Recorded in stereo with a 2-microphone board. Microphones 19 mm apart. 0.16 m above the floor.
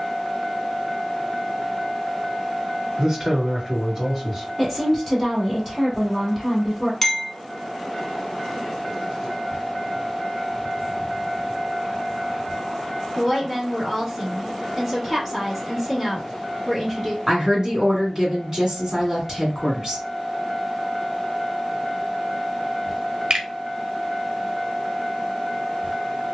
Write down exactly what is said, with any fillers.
This town afterwards also... It seemed to Dolly a terribly long time before... The white men were all seen, and so Capsize and Sing Out were introduced. I heard the order given just as I left headquarters.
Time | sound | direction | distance
3.0 | a man speaking | 15° right (ahead or behind) | 2.0 m
4.6 | a woman speaking | centre (ahead or behind) | 1.5 m
7.0 | a clink | 20° left (ahead or behind) | 0.7 m
13.2 | a woman speaking | 10° right (ahead or behind) | 1.0 m
17.3 | a woman speaking | 15° right (ahead or behind) | 1.8 m
23.3 | a finger snap | 50° right (ahead or behind) | 1.4 m